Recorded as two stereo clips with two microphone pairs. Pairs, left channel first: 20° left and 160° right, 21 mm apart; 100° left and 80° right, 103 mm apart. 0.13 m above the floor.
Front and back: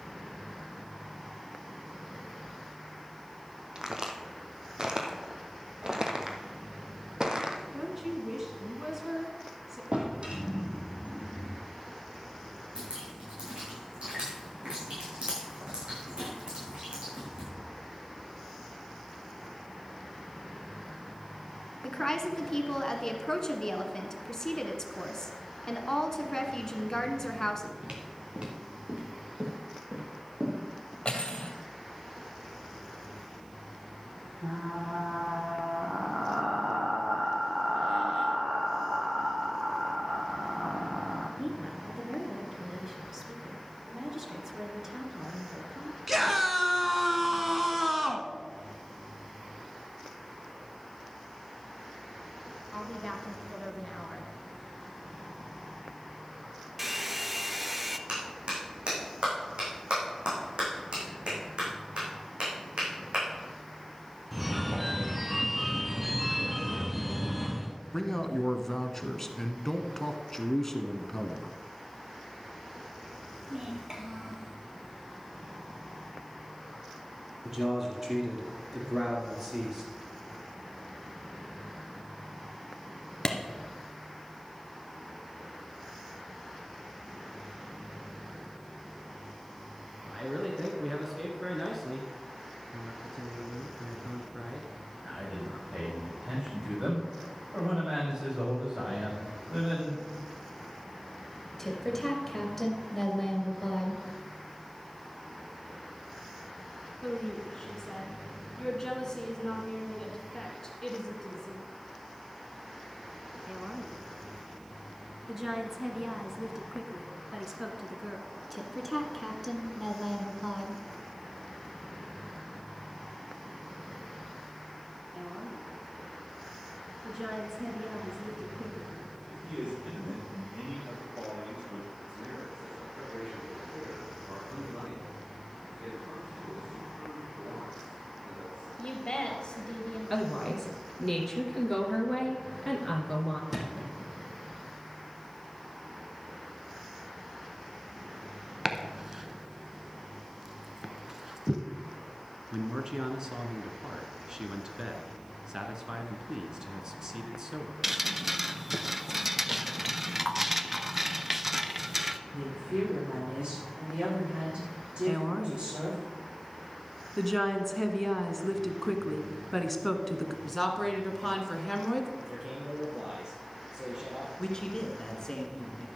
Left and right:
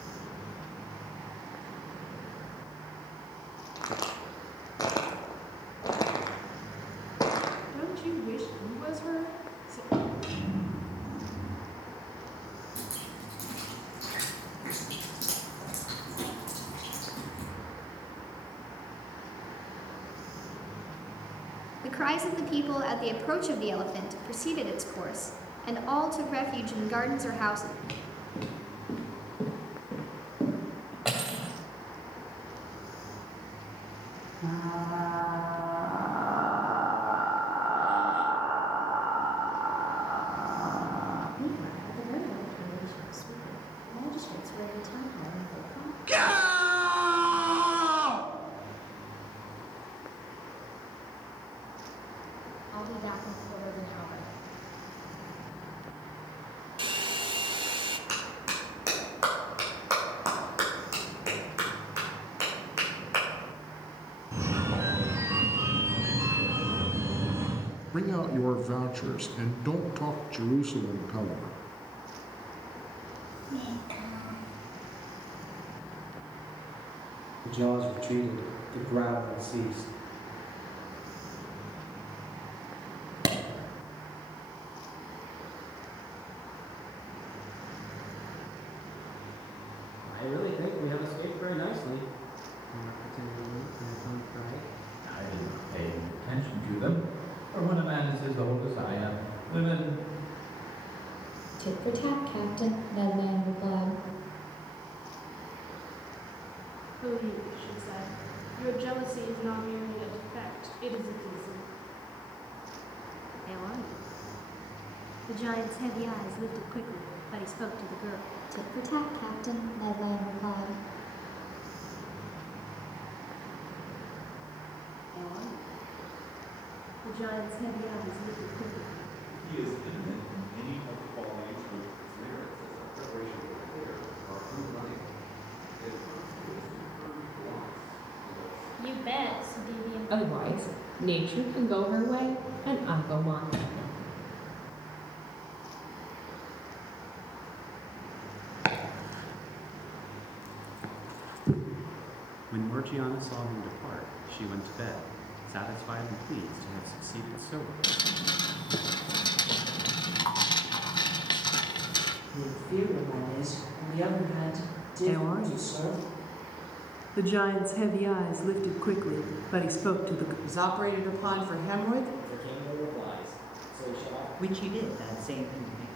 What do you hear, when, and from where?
3.8 s a crack: 150° left, 1.2 m
7.7 s a woman speaking: 165° right, 1.6 m
9.9 s a drawer: 165° right, 2.5 m
12.8 s dripping: 135° right, 6 m
21.8 s a woman speaking: 15° left, 1.3 m
27.8 s footsteps: 175° left, 3 m; by 30.9 s straight behind, 5 m
31.1 s cutlery clinking: straight ahead, 2 m
34.4 s frying: 150° right, 2.5 m
41.4 s a woman speaking: 140° left, 2 m
46.1 s a scream: 115° right, 1.0 m
52.7 s a woman speaking: 105° left, 1.6 m
56.8 s a hair dryer: 80° right, 0.7 m
58.1 s a clap: 140° right, 6 m
64.3 s a phone ringing: 80° right, 0.7 m
67.9 s a man speaking: 20° left, 1.0 m
73.3 s a child speaking: 110° right, 3 m
77.4 s a man speaking: 90° right, 3.5 m
83.2 s a clap: 45° right, 1.6 m
90.0 s a man speaking: 120° left, 1.3 m
95.0 s a man speaking: 110° right, 6 m
101.6 s a woman speaking: 95° left, 3 m
107.0 s a woman speaking: 15° right, 1.5 m
113.5 s a woman speaking: 170° left, 1.3 m
118.5 s a woman speaking: 115° left, 1.5 m
125.1 s a woman speaking: 155° left, 1.6 m
129.3 s a man speaking: 165° right, 6.5 m
132.0 s a man speaking: 165° right, 6 m
138.8 s a woman speaking: 10° right, 3 m
140.1 s a woman speaking: 65° right, 2 m
143.5 s a thud: 80° right, 2.5 m
148.7 s chopping: 120° right, 0.9 m
152.5 s a man speaking: 140° right, 1.2 m
157.8 s dripping: 125° left, 0.5 m
162.3 s a woman speaking: 140° right, 6.5 m
165.1 s a woman speaking: 90° left, 1.1 m
170.4 s a woman speaking: 60° right, 1.6 m
172.2 s a man speaking: 110° right, 4 m
174.4 s a man speaking: 5° right, 1.9 m